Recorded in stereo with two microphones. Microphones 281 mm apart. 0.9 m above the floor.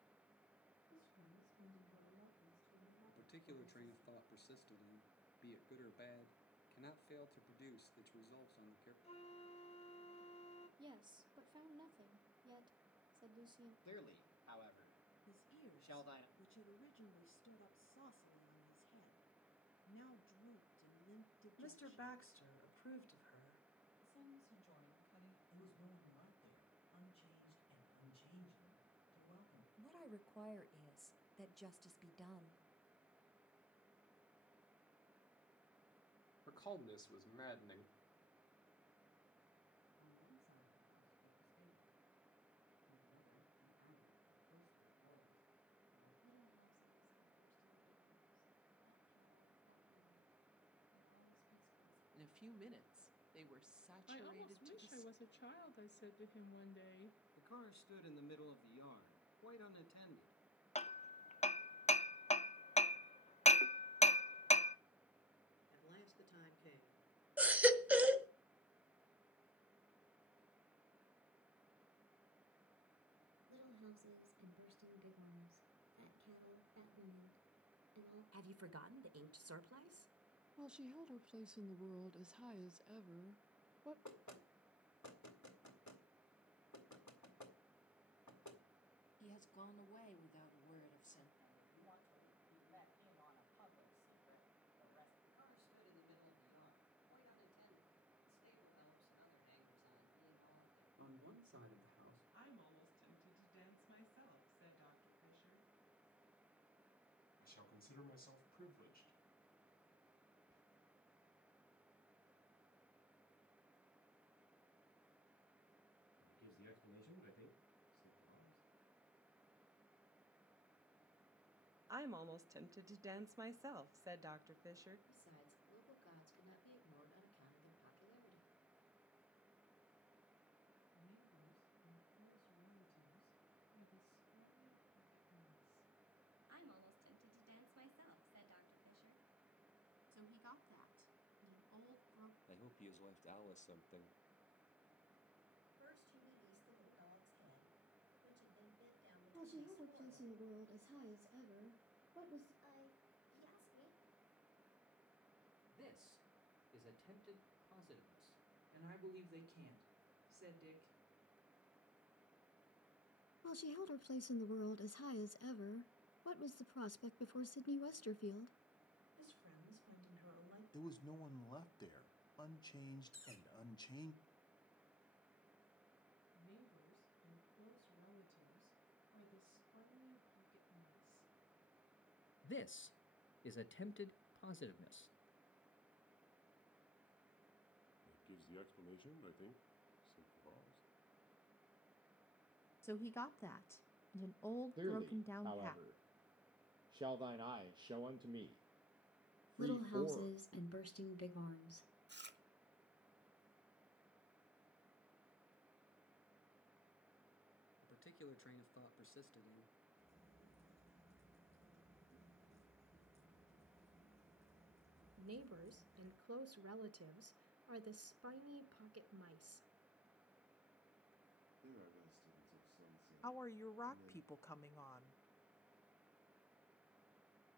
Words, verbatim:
A particular train of thought persisted in, be it good or bad, cannot fail to produce its results on the character. Yes, but found nothing, yet, said Lucian. Clearly, however, his ears, shall thine... which had originally stood up saucily on his head, now drooped in limp dejection. Mister Baxter approved of her. The sons had joined Cuddy, who was willing right there, unchanged and unchanging, to welcome. What I require is that justice be done. Her calmness was maddening. In a few minutes, they were saturated I almost to wish the... I was a child, I said to him one day. The car stood in the middle of the yard, quite unattended. At last the time came. Little houses and bursting big homes, fat cattle, fat women, and all... Have you forgotten the inked surplice? Well, she held her place in the world as high as ever. What? He has gone away without a word of sentence. You want to let him on a public secret. The rest of the car stood in the middle of the yard, quite unattended. Stable helps and other hangers on being on. On one side of the house. I'm almost tempted to dance myself, said Doctor Fisher. I shall consider myself privileged. Gives the explanation, I think. I'm almost tempted to dance myself, said Doctor Fisher. Besides, local gods could not be ignored on account of their popularity. Neighbors and close relatives have a splendid appearance. I'm almost tempted to dance myself, said Doctor Fisher. So he got that. An old broke. I hope he has left Alice something. First he released the little dog's head, which had been bent down into well, she held her place in the world as high as ever. What was I? He asked me. This is attempted positiveness. And I believe they can't, said Dick. While she held her place in the world as high as ever, what was the prospect before Sidney Westerfield? His friends found in her a light. There was no one left there, unchanged and unchanged. Neighbors and close relatives are the sputtering pocket mice. This is attempted positiveness. That gives the explanation, I think. Simple as. So he got that, and an old Clearly, broken down however, hat. Shall thine eyes show unto me little houses and bursting big barns. A particular train of thought persisted in. Neighbors and close relatives are the spiny pocket mice. How are your rock people coming on?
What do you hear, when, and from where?
0.9 s a woman speaking: 60° left (ahead or behind), 6 m; by 4.1 s 40° left (ahead or behind), 9 m
3.1 s a man speaking: 35° left (ahead or behind), 1.1 m
9.0 s a flute: 20° left (ahead or behind), 0.8 m
10.8 s a woman speaking: 15° right (ahead or behind), 1.5 m
13.8 s a man speaking: 70° left (ahead or behind), 1.6 m
15.3 s a woman speaking: 45° left (ahead or behind), 1.5 m
21.6 s a woman speaking: 50° left (ahead or behind), 1.8 m
24.0 s a woman speaking: 20° left (ahead or behind), 5.5 m
25.5 s a man speaking: 20° left (ahead or behind), 5.5 m
29.8 s a woman speaking: centre (ahead or behind), 1.0 m
36.5 s a man speaking: 15° left (ahead or behind), 2 m
40.0 s a man speaking: 35° left (ahead or behind), 6 m
46.2 s a woman speaking: 45° left (ahead or behind), 8 m
52.1 s a woman speaking: 5° right (ahead or behind), 1.0 m
54.1 s a woman speaking: 40° left (ahead or behind), 0.9 m
57.4 s a man speaking: 70° left (ahead or behind), 1.2 m
60.8 s hammering: 25° left (ahead or behind), 0.5 m
65.7 s a man speaking: 35° left (ahead or behind), 2.5 m
67.4 s a baby crying: 5° right (ahead or behind), 1.0 m
73.5 s a woman speaking: 65° right (ahead or behind), 3.5 m
78.3 s a woman speaking: 55° right (ahead or behind), 1.1 m
80.6 s a woman speaking: 5° right (ahead or behind), 0.6 m
84.0 s knocking: 80° left, 2 m
89.2 s a woman speaking: 25° left (ahead or behind), 1.7 m
91.4 s a man speaking: 10° left (ahead or behind), 7 m
95.2 s a man speaking: 50° left (ahead or behind), 6.5 m
101.0 s a man speaking: 40° right (ahead or behind), 3.5 m
102.3 s a woman speaking: 40° left (ahead or behind), 7 m
107.4 s a man speaking: 30° left (ahead or behind), 7 m
110.5 s whispering: 10° right (ahead or behind), 0.7 m
116.2 s a man speaking: 30° left (ahead or behind), 7.5 m
121.9 s a woman speaking: 10° right (ahead or behind), 1.0 m
125.1 s a woman speaking: 55° left (ahead or behind), 3 m
130.9 s a woman speaking: 55° left (ahead or behind), 8.5 m
136.5 s a woman speaking: 65° right (ahead or behind), 1.9 m
140.1 s a woman speaking: 70° right (ahead or behind), 1.9 m
142.5 s a man speaking: 25° left (ahead or behind), 0.7 m
145.8 s a woman speaking: 40° right (ahead or behind), 4 m
149.3 s a woman speaking: 10° right (ahead or behind), 2.5 m
152.6 s a woman speaking: 50° left (ahead or behind), 4 m
155.7 s a man speaking: centre (ahead or behind), 2 m
158.7 s a woman speaking: 35° right (ahead or behind), 3.5 m
163.4 s a woman speaking: 60° left (ahead or behind), 0.5 m
169.2 s a woman speaking: 50° right (ahead or behind), 3.5 m
170.7 s a man speaking: 15° left (ahead or behind), 1.0 m
173.1 s a bird: 65° left (ahead or behind), 1.3 m
176.3 s a woman speaking: 40° left (ahead or behind), 6.5 m
182.4 s a man speaking: 45° left (ahead or behind), 0.5 m
188.1 s a man speaking: 20° left (ahead or behind), 0.8 m
192.8 s a woman speaking: 10° left (ahead or behind), 0.6 m
194.8 s a man speaking: 15° right (ahead or behind), 0.9 m
199.6 s a woman speaking: 55° left (ahead or behind), 1.9 m
202.1 s chewing: 40° right (ahead or behind), 0.9 m
207.8 s a man speaking: 45° left (ahead or behind), 0.9 m
209.9 s a crack: 20° left (ahead or behind), 4.5 m
215.2 s a woman speaking: 55° right (ahead or behind), 1.0 m
221.6 s a man speaking: 35° right (ahead or behind), 1.1 m
223.2 s a woman speaking: 10° left (ahead or behind), 0.5 m